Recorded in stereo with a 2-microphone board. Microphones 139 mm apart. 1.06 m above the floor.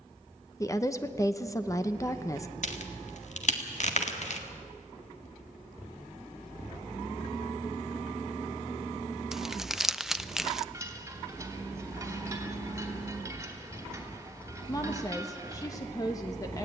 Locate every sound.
0.6 s a woman speaking: 25° left (ahead or behind), 0.8 m
2.6 s a crack: 55° left (ahead or behind), 1.7 m
9.3 s crumpling: 5° right (ahead or behind), 0.5 m
10.7 s a chime: 20° right (ahead or behind), 2.5 m
14.7 s a woman speaking: 25° left (ahead or behind), 1.0 m